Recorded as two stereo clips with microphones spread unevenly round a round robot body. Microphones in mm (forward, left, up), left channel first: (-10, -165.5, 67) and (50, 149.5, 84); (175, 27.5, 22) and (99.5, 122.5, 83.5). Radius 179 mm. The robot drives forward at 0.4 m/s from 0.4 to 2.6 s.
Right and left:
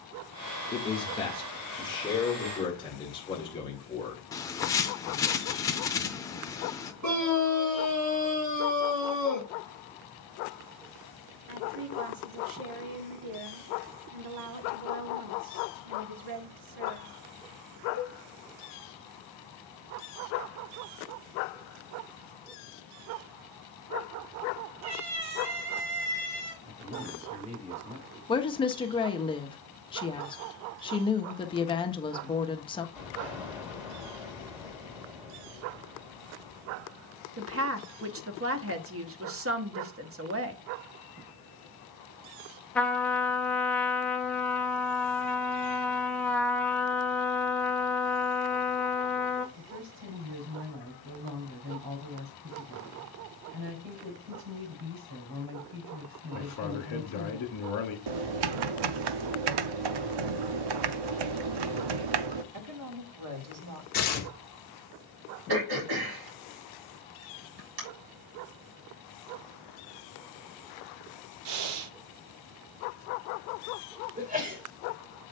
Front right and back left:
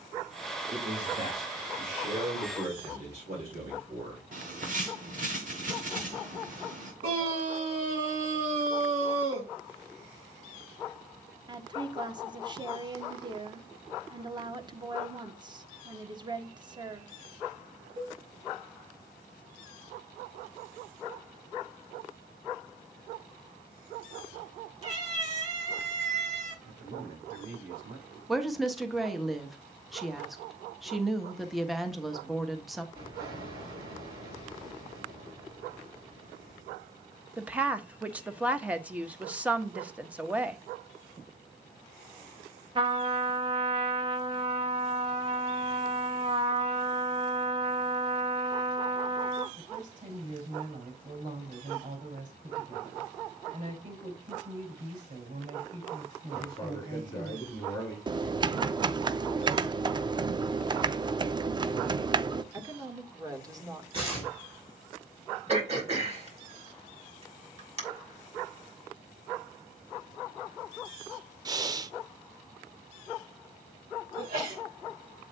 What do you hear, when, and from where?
0.7 s a man speaking: 175° right, 1.7 m
4.3 s a bird: straight behind, 0.7 m
7.0 s a scream: 120° left, 5.5 m
11.5 s a woman speaking: 60° left, 1.4 m
18.0 s a cowbell: 100° left, 4 m
24.8 s a cat meowing: 95° left, 3 m
26.6 s a man speaking: 150° left, 3.5 m
28.3 s a woman speaking: 50° right, 1.2 m
33.0 s an explosion: 165° left, 6.5 m
37.4 s a woman speaking: 35° left, 1.3 m
42.8 s a trumpet: 170° right, 0.9 m
49.6 s a woman speaking: 105° left, 6 m
56.3 s a man speaking: 110° right, 2.5 m
58.1 s typing on a keyboard: 70° left, 0.6 m
62.5 s a woman speaking: 55° left, 2 m
63.9 s tearing paper: 160° right, 3 m
65.5 s throat clearing: 90° left, 3.5 m
71.5 s breathing: 80° left, 0.7 m
74.2 s a sneeze: 145° left, 4 m